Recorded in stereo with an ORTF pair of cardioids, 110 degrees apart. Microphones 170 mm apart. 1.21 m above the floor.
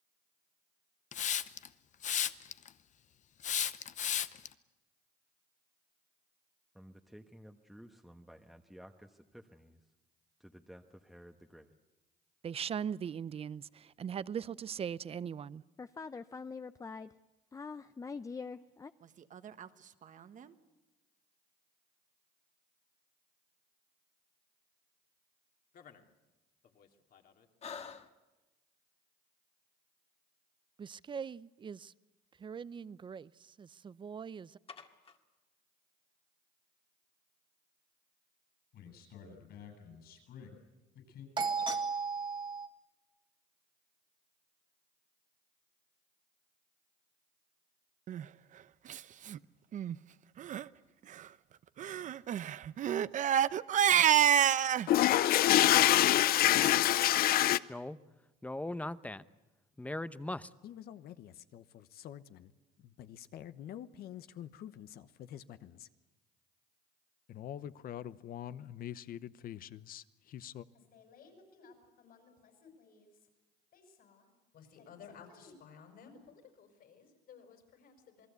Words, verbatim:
From the taking of Jerusalem by Antiochus Epiphanes to the death of Herod the Great. They shunned the Indians and had little to say to anyone. Her father fondly replied, "Ah, my dear, I..." Was the other out to spy on them? "Governor," a voice replied out of it. Biscay is Pyrenean grace, as Savoy is... When he started back in the spring, the king... No, no, not that. Marriage must. He was already a skillful swordsman, but he spared no pains to improve himself with his weapons. In all the crowd of wan, emaciated faces, he saw... As they lay looking up among the pleasant leaves, they saw... Was the other out to spy on them? The political phase, though it was perhaps the best...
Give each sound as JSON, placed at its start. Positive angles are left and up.
{"t": 1.1, "sound": "a hiss", "azimuth_deg": 50, "distance_m": 0.8}
{"t": 6.8, "sound": "a man speaking", "azimuth_deg": 0, "distance_m": 1.2}
{"t": 12.4, "sound": "a woman speaking", "azimuth_deg": -35, "distance_m": 0.6}
{"t": 15.8, "sound": "a woman speaking", "azimuth_deg": 20, "distance_m": 0.5}
{"t": 19.0, "sound": "a woman speaking", "azimuth_deg": -50, "distance_m": 1.5}
{"t": 25.7, "sound": "a man speaking", "azimuth_deg": 60, "distance_m": 3.0}
{"t": 27.6, "sound": "breathing", "azimuth_deg": 40, "distance_m": 1.5}
{"t": 30.8, "sound": "a man speaking", "azimuth_deg": -30, "distance_m": 0.6}
{"t": 34.7, "sound": "dishes clattering", "azimuth_deg": 35, "distance_m": 2.0}
{"t": 38.7, "sound": "a man speaking", "azimuth_deg": 70, "distance_m": 8.0}
{"t": 41.4, "sound": "a doorbell", "azimuth_deg": -30, "distance_m": 1.9}
{"t": 48.1, "sound": "crying", "azimuth_deg": -50, "distance_m": 0.6}
{"t": 54.9, "sound": "a toilet flushing", "azimuth_deg": 70, "distance_m": 0.6}
{"t": 57.7, "sound": "a man speaking", "azimuth_deg": 10, "distance_m": 0.8}
{"t": 60.6, "sound": "a man speaking", "azimuth_deg": 70, "distance_m": 1.0}
{"t": 67.3, "sound": "a man speaking", "azimuth_deg": 60, "distance_m": 0.9}
{"t": 70.7, "sound": "a woman speaking", "azimuth_deg": 65, "distance_m": 6.5}
{"t": 74.5, "sound": "a woman speaking", "azimuth_deg": 70, "distance_m": 6.5}
{"t": 76.1, "sound": "a woman speaking", "azimuth_deg": 65, "distance_m": 5.5}